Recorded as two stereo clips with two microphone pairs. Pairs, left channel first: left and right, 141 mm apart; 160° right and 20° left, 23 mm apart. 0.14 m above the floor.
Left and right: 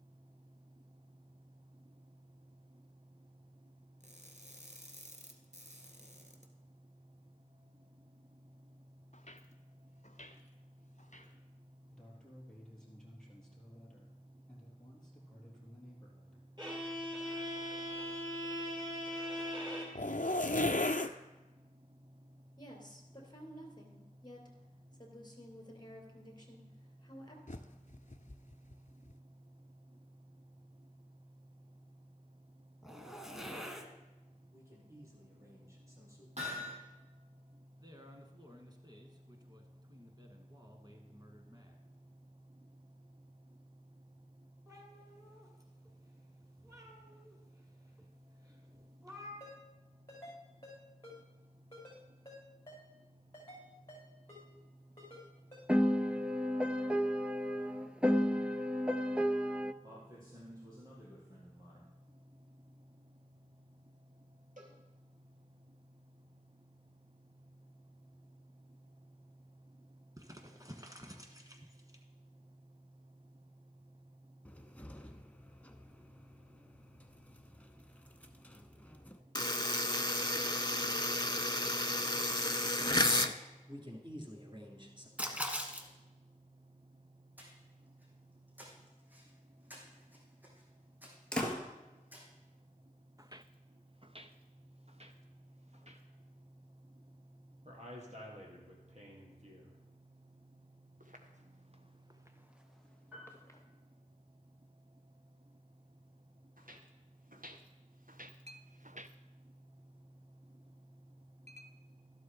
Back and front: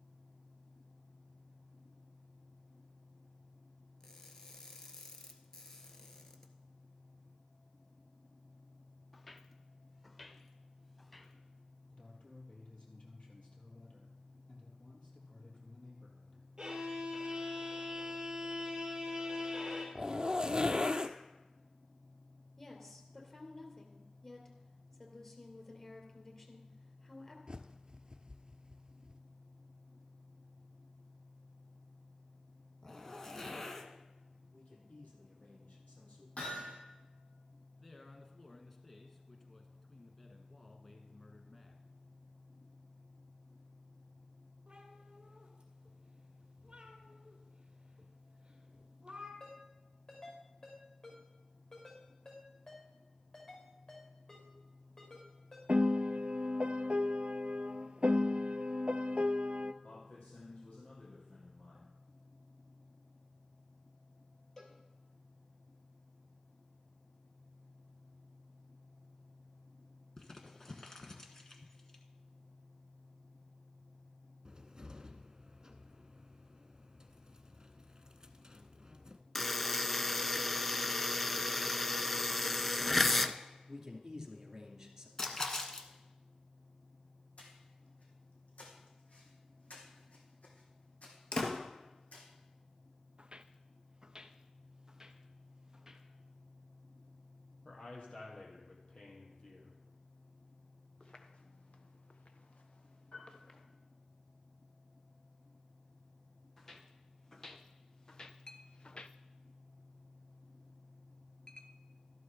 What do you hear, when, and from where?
4.0 s crushing: 90° right, 1.3 m
9.1 s footsteps: 125° left, 0.9 m
11.9 s a man speaking: 175° left, 3.5 m
16.6 s a violin: 35° right, 3 m
19.9 s a zipper: 80° left, 0.7 m
22.6 s a woman speaking: 145° left, 3 m
27.5 s a bird: 75° left, 0.7 m
32.8 s a zipper: 175° right, 1.2 m
34.5 s a man speaking: 160° right, 4 m
36.4 s hammering: 125° right, 4 m
37.8 s a man speaking: 95° right, 1.3 m
44.7 s a cat meowing: 25° right, 2.5 m
49.4 s a ringtone: 150° left, 6.5 m
55.7 s a piano: 5° right, 0.5 m
59.8 s a man speaking: 155° right, 4 m
64.6 s a cowbell: 90° right, 2.5 m
70.2 s crumpling: 115° right, 1.2 m
74.5 s a cupboard door: 20° left, 0.8 m
79.3 s a buzzer: 125° left, 0.5 m
83.7 s a man speaking: 45° right, 2.5 m
85.2 s a splash: 155° right, 1.2 m
87.4 s breathing: 170° right, 3.5 m
91.3 s a door slam: 170° left, 1.8 m
93.2 s footsteps: 25° right, 0.5 m; by 96.1 s 55° right, 2.0 m
97.7 s a man speaking: 120° right, 3.5 m
101.0 s footsteps: 105° right, 1.9 m; by 103.6 s 155° left, 2.5 m
103.1 s a piano: 170° right, 6 m
106.6 s footsteps: 85° right, 1.8 m; by 109.2 s 120° right, 0.6 m
108.5 s a clink: 110° right, 1.2 m